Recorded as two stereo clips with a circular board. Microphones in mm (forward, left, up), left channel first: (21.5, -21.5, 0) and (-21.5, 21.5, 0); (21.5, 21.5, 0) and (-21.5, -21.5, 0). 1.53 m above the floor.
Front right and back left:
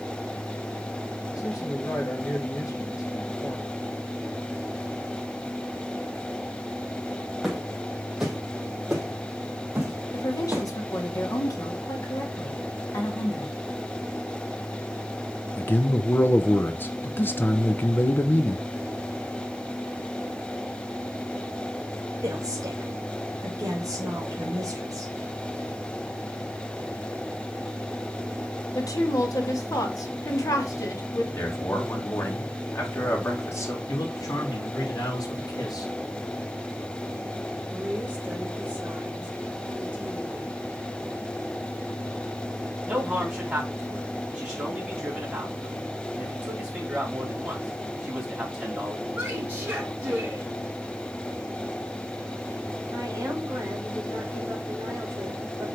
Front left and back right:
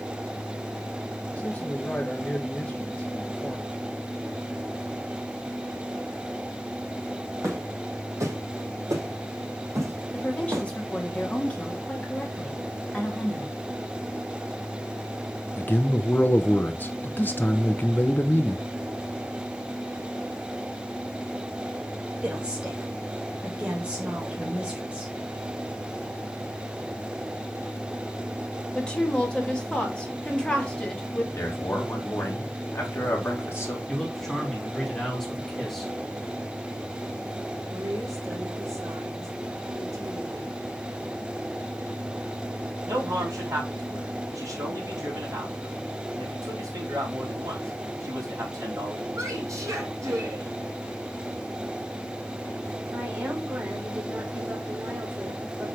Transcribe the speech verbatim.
Simpson was right, I did use it. The provisions recorded their own count quite correctly, at a hundred. Again the whirl of words, but this time they conveyed a meaning. Fiddlestick, again snarled her mistress. The tumult of his thoughts contrasted with... Therefore, one morning, after our breakfast, so he looked charming and greeted Alice with a kiss. No harm should happen to her. She should only be driven about. And if he took his finger out more than once, she was to have ten dollars. Rejected! I am glad he did not give up the loyalty, but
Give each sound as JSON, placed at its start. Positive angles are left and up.
{"t": 1.4, "sound": "a man speaking", "azimuth_deg": -20, "distance_m": 2.5}
{"t": 7.4, "sound": "footsteps", "azimuth_deg": -140, "distance_m": 2.5}
{"t": 10.1, "sound": "a woman speaking", "azimuth_deg": -25, "distance_m": 2.0}
{"t": 15.6, "sound": "a man speaking", "azimuth_deg": 0, "distance_m": 0.7}
{"t": 22.2, "sound": "a woman speaking", "azimuth_deg": 155, "distance_m": 2.0}
{"t": 28.8, "sound": "a woman speaking", "azimuth_deg": -30, "distance_m": 1.9}
{"t": 31.4, "sound": "a man speaking", "azimuth_deg": -5, "distance_m": 2.5}
{"t": 33.9, "sound": "a man speaking", "azimuth_deg": -40, "distance_m": 3.0}
{"t": 37.7, "sound": "a woman speaking", "azimuth_deg": -160, "distance_m": 3.0}
{"t": 42.9, "sound": "a man speaking", "azimuth_deg": -165, "distance_m": 3.5}
{"t": 49.1, "sound": "a woman speaking", "azimuth_deg": -160, "distance_m": 3.5}
{"t": 52.9, "sound": "a woman speaking", "azimuth_deg": 165, "distance_m": 2.5}